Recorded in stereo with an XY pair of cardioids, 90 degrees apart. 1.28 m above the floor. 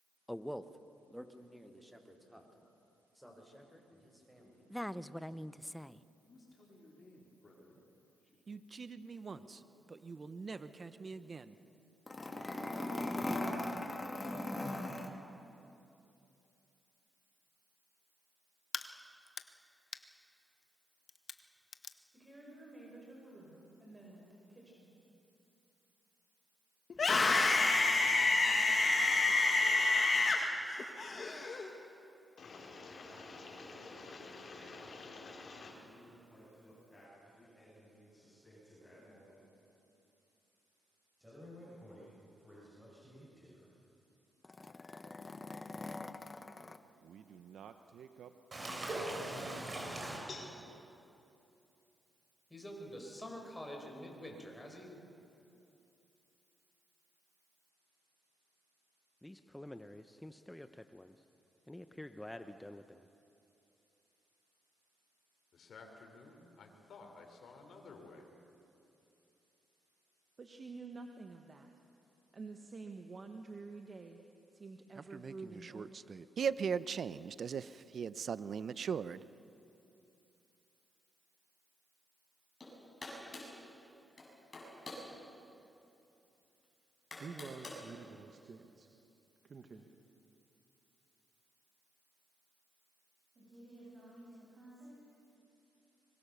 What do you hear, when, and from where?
0.3 s a man speaking: 10° left, 0.8 m; by 5.7 s straight ahead, 8 m
4.7 s a woman speaking: 10° left, 0.8 m
6.2 s a man speaking: 35° left, 4 m
8.5 s a man speaking: 30° right, 1.1 m
12.1 s a zipper: 25° left, 2.5 m
18.7 s a crack: 45° left, 1.1 m
22.1 s a woman speaking: 20° right, 6 m
26.9 s a scream: 45° left, 1.9 m
32.4 s boiling: 50° left, 4.5 m
35.8 s a man speaking: 20° left, 9.5 m
41.2 s a man speaking: straight ahead, 6 m
44.4 s a zipper: 30° left, 1.1 m
46.9 s a man speaking: 65° right, 0.8 m
48.5 s a bird: 35° right, 7 m
50.3 s a cowbell: 50° left, 5 m
52.5 s a man speaking: 10° left, 5.5 m
59.2 s a man speaking: 15° left, 0.7 m
65.5 s a man speaking: 65° left, 4.5 m
70.4 s a woman speaking: 35° right, 1.5 m
75.0 s a man speaking: 35° right, 1.0 m
76.4 s a man speaking: 50° right, 0.7 m
82.6 s hammering: 25° left, 7 m
87.2 s a man speaking: 40° right, 1.5 m
93.3 s a woman speaking: 35° right, 9 m